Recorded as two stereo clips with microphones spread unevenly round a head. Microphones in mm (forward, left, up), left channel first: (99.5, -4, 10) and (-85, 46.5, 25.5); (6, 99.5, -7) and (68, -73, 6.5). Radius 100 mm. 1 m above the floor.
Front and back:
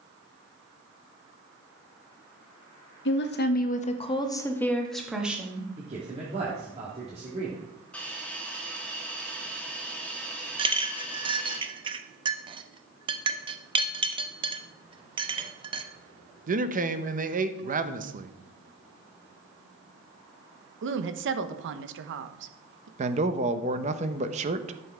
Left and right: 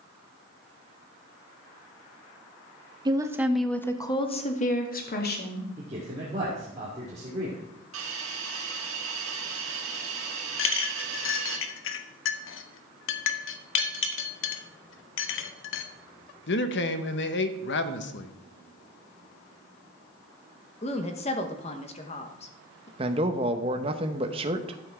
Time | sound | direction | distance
3.0 | a woman speaking | straight ahead | 1.4 m
5.8 | a man speaking | 130° right | 2.0 m
7.9 | a hiss | 100° right | 2 m
10.6 | a clink | 100° left | 1.0 m
16.5 | a man speaking | 115° left | 1.0 m
20.8 | a woman speaking | 160° left | 1.0 m
23.0 | a man speaking | 135° right | 0.7 m